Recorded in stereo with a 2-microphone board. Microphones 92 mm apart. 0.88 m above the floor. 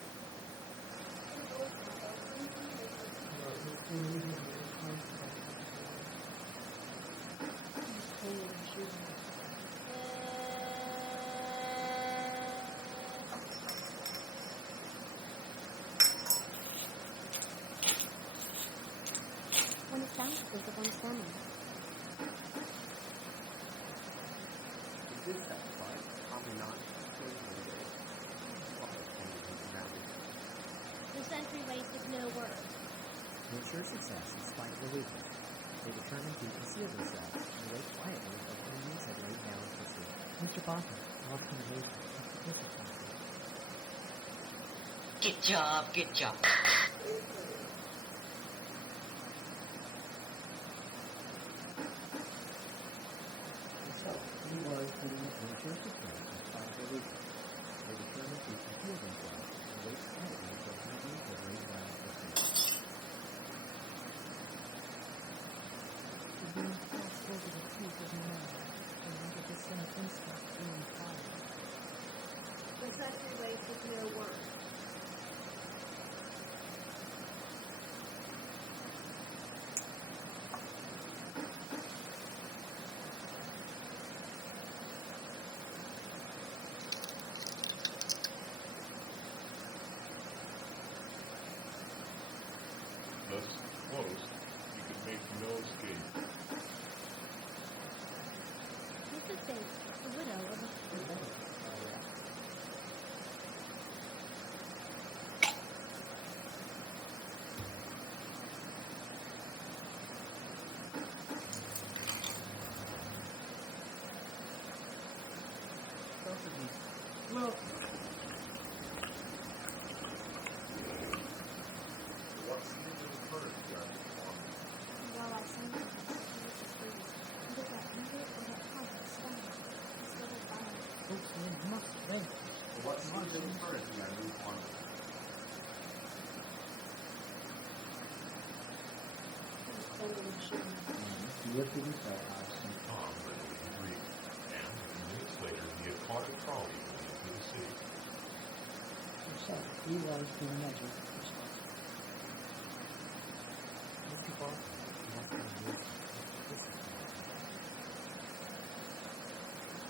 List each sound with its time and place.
1.3 s a woman speaking: 45° right (ahead or behind), 4 m
3.3 s a woman speaking: 20° right (ahead or behind), 4 m
7.9 s a woman speaking: 60° left (ahead or behind), 1.8 m
9.9 s a violin: 5° right (ahead or behind), 3.5 m
13.3 s a doorbell: 35° right (ahead or behind), 1.7 m
16.5 s a camera shutter: 10° right (ahead or behind), 4.5 m
19.9 s a woman speaking: 40° right (ahead or behind), 0.6 m
25.1 s a man speaking: 25° right (ahead or behind), 1.3 m
31.1 s a woman speaking: 10° right (ahead or behind), 1.2 m
33.5 s a man speaking: 30° right (ahead or behind), 0.5 m
40.4 s a man speaking: 15° left (ahead or behind), 0.6 m
45.2 s singing: 10° right (ahead or behind), 0.7 m
47.0 s a blender: 35° right (ahead or behind), 3.5 m
53.8 s a man speaking: 40° left (ahead or behind), 5.5 m
55.4 s a man speaking: 20° left (ahead or behind), 1.2 m
62.4 s breaking glass: 60° left (ahead or behind), 1.8 m
66.4 s a woman speaking: 30° right (ahead or behind), 0.5 m
72.8 s a woman speaking: 25° right (ahead or behind), 2 m
79.8 s a clink: 25° left (ahead or behind), 0.6 m
86.7 s a crack: 45° left (ahead or behind), 0.6 m
93.2 s a man speaking: 10° right (ahead or behind), 2 m
99.1 s a woman speaking: 10° right (ahead or behind), 0.5 m
100.9 s a man speaking: 15° left (ahead or behind), 7.5 m
105.4 s breaking glass: 5° left (ahead or behind), 0.7 m
107.6 s a thud: 5° right (ahead or behind), 5.5 m
111.5 s a dropped coin: 55° left (ahead or behind), 3 m
116.2 s a man speaking: 5° right (ahead or behind), 1.3 m
117.6 s chewing: 25° left (ahead or behind), 1.1 m
122.4 s a man speaking: 40° left (ahead or behind), 3.5 m
125.0 s a woman speaking: 30° left (ahead or behind), 1.6 m
131.0 s a man speaking: 50° left (ahead or behind), 0.8 m
132.8 s a man speaking: 35° left (ahead or behind), 5.5 m
139.7 s a woman speaking: centre (ahead or behind), 4.5 m
141.0 s a man speaking: 60° left (ahead or behind), 1.8 m
142.8 s a man speaking: 10° left (ahead or behind), 4.5 m
149.3 s a man speaking: 75° left (ahead or behind), 1.5 m
154.1 s a man speaking: 25° left (ahead or behind), 0.9 m